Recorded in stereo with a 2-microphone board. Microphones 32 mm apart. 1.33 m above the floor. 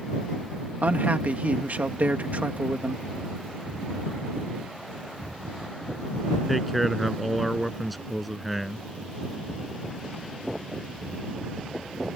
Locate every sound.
0.8 s a man speaking: 60° right (ahead or behind)
6.5 s a man speaking: centre (ahead or behind)